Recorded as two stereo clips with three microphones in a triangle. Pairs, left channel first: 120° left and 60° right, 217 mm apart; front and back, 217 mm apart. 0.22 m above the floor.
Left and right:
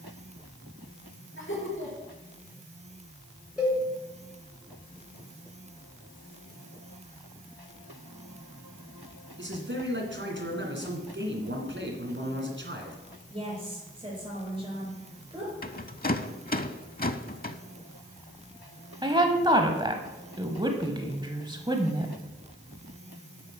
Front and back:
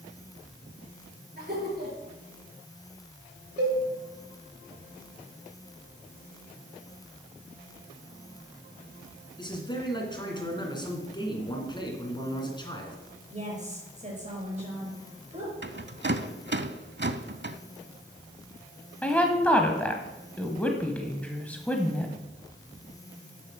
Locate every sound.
1.4 s laughter: 140° left, 5 m
3.6 s a cowbell: 145° right, 5 m
9.4 s a man speaking: 65° right, 2.5 m
13.3 s a woman speaking: 130° right, 4.5 m
15.6 s a rattle: 160° left, 0.6 m
19.0 s a woman speaking: 70° right, 0.9 m